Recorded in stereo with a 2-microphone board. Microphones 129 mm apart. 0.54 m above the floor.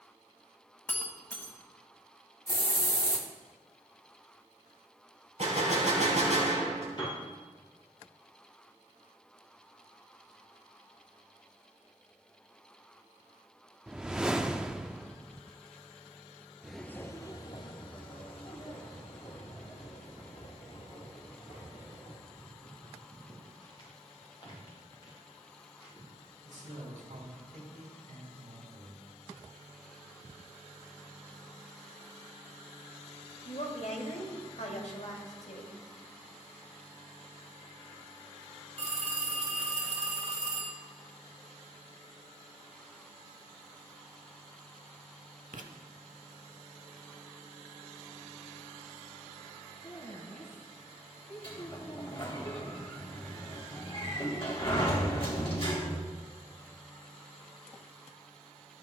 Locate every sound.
0.9 s breaking glass: 15° left (ahead or behind), 1.2 m
2.5 s a hiss: 25° left (ahead or behind), 1.2 m
5.4 s a gunshot: 60° right (ahead or behind), 3.5 m
7.0 s a piano: 40° left (ahead or behind), 4.5 m
13.9 s a whoosh: 5° right (ahead or behind), 0.5 m
16.6 s footsteps: 10° right (ahead or behind), 0.6 m; by 22.1 s 50° left (ahead or behind), 6 m
22.2 s footsteps: 30° left (ahead or behind), 3.5 m; by 27.4 s 40° left (ahead or behind), 8 m
26.4 s a man speaking: 80° right, 4 m
33.5 s a woman speaking: 65° left (ahead or behind), 2 m
38.8 s a phone ringing: 65° right (ahead or behind), 1.9 m
45.5 s writing: 85° right, 0.8 m
49.8 s a woman speaking: 70° left (ahead or behind), 3 m
51.4 s a sliding door: 45° left (ahead or behind), 3 m